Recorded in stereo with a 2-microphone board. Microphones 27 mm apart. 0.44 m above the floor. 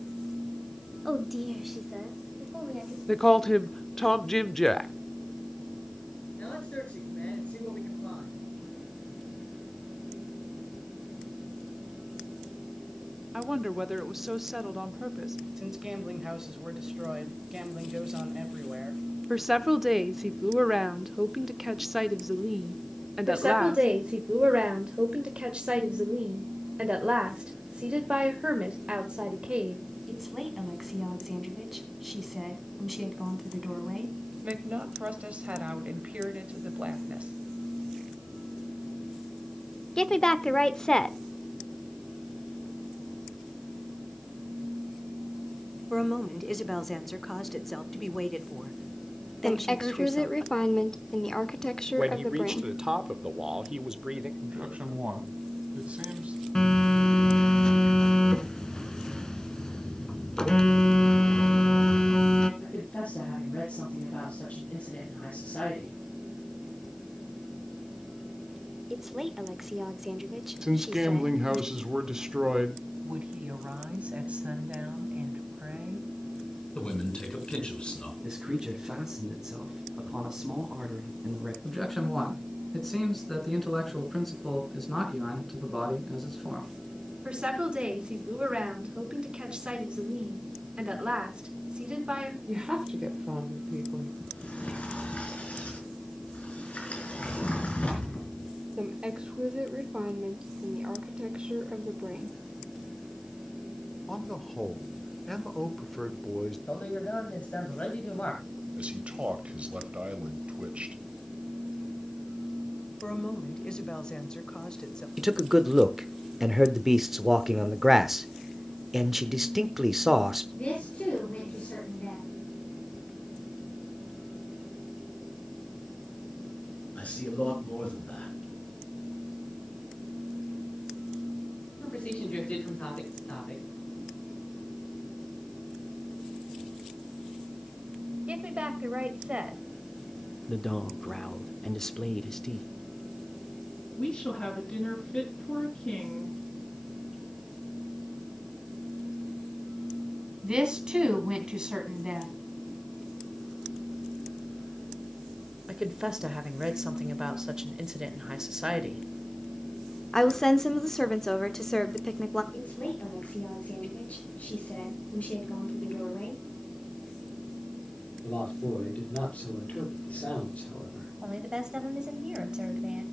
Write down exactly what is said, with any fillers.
Oh dear, she says. If only I could... They called him Tom Jim Jack. Now let's search it, man, and see what we can find. I wonder whether it was so settled on purpose. Since gambling houses were destroyed, gambling goes on everywhere. For several days he flew around, hoping to catch sight of Zelene, and For at several last... days he flew around, hoping to catch sight of Zelene, and at last, seated by a hermit outside a cave. It's late, Alexei Alexandrovich, she said, when she had gone through the doorway. McNutt thrust his head out and peered into the blackness. Give me back the right set. For a moment, Isabel's answer caused itself to be waited for. Then An exquisite refinement in the architecture when of the brain. When he reached the top of the wall, he was breathing. Instruction one. It seems... I confess to having read something about such an incident in high society. It's late, Alexei Alexandrovich. Since gambling said. houses were destroyed. Would he arise at sundown and pray? The women take a pinch of snuff. This creature fastened itself upon a small artery in the rectum. Objection one. It seems that the intellectual principle is not united to the body as its form. For several days he flew around, hoping to catch sight of Zelene, and at last, seated by a... You have to get fond of people. Some exquisite refinement in the architecture of the brain. On the whole, M O preferred boys... Hold your gun and stand ready to mark. As he talked, his left eyelid twitched. For a moment, Isabel's answer caused itself... She took a good look and heard the beasts walking on the grass, and she distinctly saw... This, too, makes you certain death. I see a lot more than that. Conversation drifted from topic to topic. Give me back the right set. The dog growled and displayed his teeth. We shall have a dinner fit for a king. This, too, went to certain death. I confess to having read something about such an incident in high society. I will send some of the servants over to serve the picnic lunch. It's late, Alexei Alexandrovich, she said, when she had gone through the doorway. The lost boy did not so interpret the sounds, however. Only the best of them isn't here, observed Van.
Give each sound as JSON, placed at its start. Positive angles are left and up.
{"t": 1.1, "sound": "a woman speaking", "side_deg": 0, "distance_m": 0.9}
{"t": 3.1, "sound": "a woman speaking", "side_deg": 15, "distance_m": 0.7}
{"t": 6.4, "sound": "a man speaking", "side_deg": 55, "distance_m": 7.5}
{"t": 13.3, "sound": "a woman speaking", "side_deg": -10, "distance_m": 0.7}
{"t": 15.6, "sound": "a man speaking", "side_deg": -20, "distance_m": 2.5}
{"t": 19.3, "sound": "a woman speaking", "side_deg": -10, "distance_m": 0.7}
{"t": 23.3, "sound": "a woman speaking", "side_deg": -45, "distance_m": 1.5}
{"t": 30.1, "sound": "a woman speaking", "side_deg": -5, "distance_m": 3.0}
{"t": 34.4, "sound": "a woman speaking", "side_deg": -60, "distance_m": 2.0}
{"t": 40.0, "sound": "a woman speaking", "side_deg": 25, "distance_m": 0.8}
{"t": 45.9, "sound": "a woman speaking", "side_deg": 5, "distance_m": 0.9}
{"t": 49.4, "sound": "a woman speaking", "side_deg": 25, "distance_m": 0.8}
{"t": 52.0, "sound": "a man speaking", "side_deg": -25, "distance_m": 0.9}
{"t": 54.4, "sound": "a man speaking", "side_deg": -60, "distance_m": 3.0}
{"t": 56.5, "sound": "a phone buzzing", "side_deg": 30, "distance_m": 1.3}
{"t": 62.6, "sound": "a woman speaking", "side_deg": 75, "distance_m": 8.0}
{"t": 68.9, "sound": "a woman speaking", "side_deg": -10, "distance_m": 1.3}
{"t": 70.6, "sound": "a man speaking", "side_deg": -25, "distance_m": 1.4}
{"t": 73.0, "sound": "a woman speaking", "side_deg": -60, "distance_m": 2.5}
{"t": 76.8, "sound": "a man speaking", "side_deg": 40, "distance_m": 5.0}
{"t": 78.2, "sound": "a man speaking", "side_deg": -25, "distance_m": 3.5}
{"t": 81.6, "sound": "a man speaking", "side_deg": 5, "distance_m": 4.0}
{"t": 87.2, "sound": "a woman speaking", "side_deg": -40, "distance_m": 5.0}
{"t": 92.5, "sound": "a woman speaking", "side_deg": -20, "distance_m": 1.7}
{"t": 94.2, "sound": "a sliding door", "side_deg": 70, "distance_m": 4.5}
{"t": 98.8, "sound": "a woman speaking", "side_deg": -40, "distance_m": 0.9}
{"t": 104.1, "sound": "a man speaking", "side_deg": 10, "distance_m": 1.4}
{"t": 106.7, "sound": "a man speaking", "side_deg": 65, "distance_m": 3.0}
{"t": 108.8, "sound": "a man speaking", "side_deg": -55, "distance_m": 2.0}
{"t": 113.0, "sound": "a woman speaking", "side_deg": 30, "distance_m": 1.5}
{"t": 115.2, "sound": "a man speaking", "side_deg": -10, "distance_m": 0.9}
{"t": 120.5, "sound": "a woman speaking", "side_deg": 65, "distance_m": 8.0}
{"t": 127.0, "sound": "a man speaking", "side_deg": 75, "distance_m": 6.5}
{"t": 131.8, "sound": "a man speaking", "side_deg": 70, "distance_m": 6.0}
{"t": 138.3, "sound": "a woman speaking", "side_deg": -55, "distance_m": 2.5}
{"t": 140.5, "sound": "a man speaking", "side_deg": 15, "distance_m": 0.7}
{"t": 144.0, "sound": "a woman speaking", "side_deg": 40, "distance_m": 5.0}
{"t": 150.4, "sound": "a woman speaking", "side_deg": -30, "distance_m": 3.0}
{"t": 155.7, "sound": "a woman speaking", "side_deg": -25, "distance_m": 1.5}
{"t": 160.1, "sound": "a woman speaking", "side_deg": 15, "distance_m": 0.9}
{"t": 162.5, "sound": "a woman speaking", "side_deg": 80, "distance_m": 9.0}
{"t": 168.2, "sound": "a man speaking", "side_deg": 70, "distance_m": 10.0}
{"t": 171.2, "sound": "a woman speaking", "side_deg": -35, "distance_m": 2.5}